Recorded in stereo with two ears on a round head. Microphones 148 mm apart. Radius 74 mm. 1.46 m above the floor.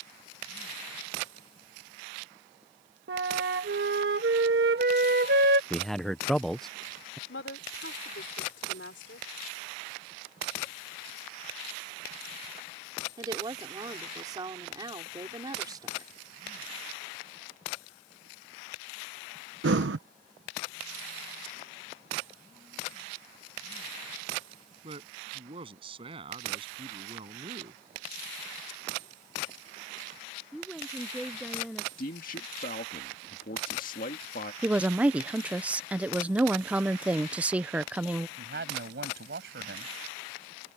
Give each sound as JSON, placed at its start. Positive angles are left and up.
{"t": 3.1, "sound": "a flute", "side_deg": -70}
{"t": 5.7, "sound": "a man speaking", "side_deg": 0}
{"t": 7.3, "sound": "a woman speaking", "side_deg": 90}
{"t": 13.2, "sound": "a woman speaking", "side_deg": -25}
{"t": 19.6, "sound": "breathing", "side_deg": -85}
{"t": 24.8, "sound": "a man speaking", "side_deg": -35}
{"t": 30.5, "sound": "a woman speaking", "side_deg": 0}
{"t": 32.0, "sound": "a man speaking", "side_deg": 55}
{"t": 34.6, "sound": "a woman speaking", "side_deg": -10}
{"t": 38.4, "sound": "a woman speaking", "side_deg": -70}